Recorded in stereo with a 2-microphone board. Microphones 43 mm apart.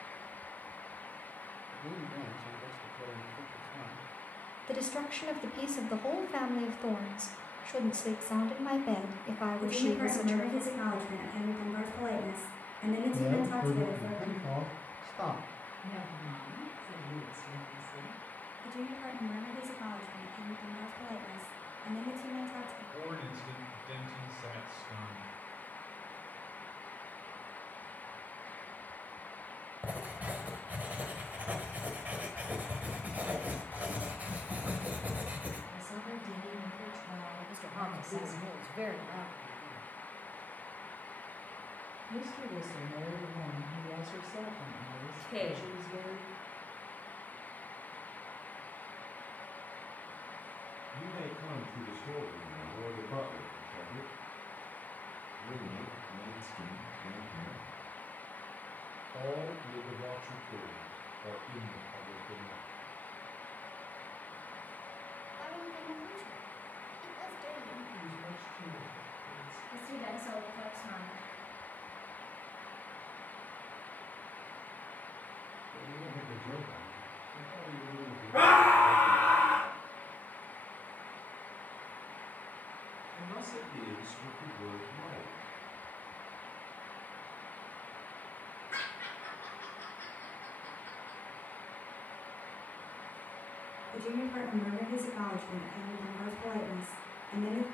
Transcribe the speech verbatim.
The destruction of the peace of the whole family of Thorns shouldn't sleep sound in my bed if I were she was a tree. His acknowledgement of Henry Dunbar's politeness, and then the two men talked together for a minute. Stop. The junior partner murmured his acknowledgement of Henry Dunbar's politeness, and then the two men talked together. For an instant, Denton sat stunned. Mister Holmes very loud. Mister Whistler married a woman who was herself an artist, and she was very... You may come through the storeroom now, or the butler, Shepard. Roommate, Lanskin, grandparent. All the Watcher Code are in the public domain. I don't think I'm going to. Mister Dennis Oldcock's time. Well, you don't make a joke on it. I thought you were going to be... Unless it is what the word like. The junior partner murmured his acknowledgement of Henry Dunbar's politeness, and then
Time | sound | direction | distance
1.7 | a man speaking | centre (ahead or behind) | 1.0 m
4.7 | a woman speaking | 30° left (ahead or behind) | 1.2 m
9.6 | a woman speaking | 60° left (ahead or behind) | 4 m
13.1 | a man speaking | 5° left (ahead or behind) | 1.2 m
15.8 | a woman speaking | 80° left | 6.5 m
18.6 | a woman speaking | 5° left (ahead or behind) | 2 m
22.9 | a man speaking | 30° right (ahead or behind) | 1.4 m
29.8 | writing | 40° right (ahead or behind) | 1.4 m
35.7 | a woman speaking | 5° left (ahead or behind) | 1.9 m
37.5 | a woman speaking | 40° right (ahead or behind) | 1.3 m
42.1 | a woman speaking | 30° right (ahead or behind) | 1.6 m
45.2 | a woman speaking | 15° left (ahead or behind) | 1.3 m
50.9 | a man speaking | 70° left (ahead or behind) | 5.5 m
55.4 | a man speaking | 60° left (ahead or behind) | 3 m
59.1 | a man speaking | 40° right (ahead or behind) | 1.7 m
65.4 | a woman speaking | 5° left (ahead or behind) | 1.9 m
67.9 | a woman speaking | 45° right (ahead or behind) | 1.4 m
69.7 | a woman speaking | 65° left (ahead or behind) | 4 m
75.7 | a man speaking | 70° left (ahead or behind) | 5.5 m
78.3 | a scream | 75° left (ahead or behind) | 4.5 m
83.1 | a man speaking | 40° left (ahead or behind) | 3 m
88.7 | laughter | 70° left (ahead or behind) | 5.5 m
93.9 | a woman speaking | 45° left (ahead or behind) | 3 m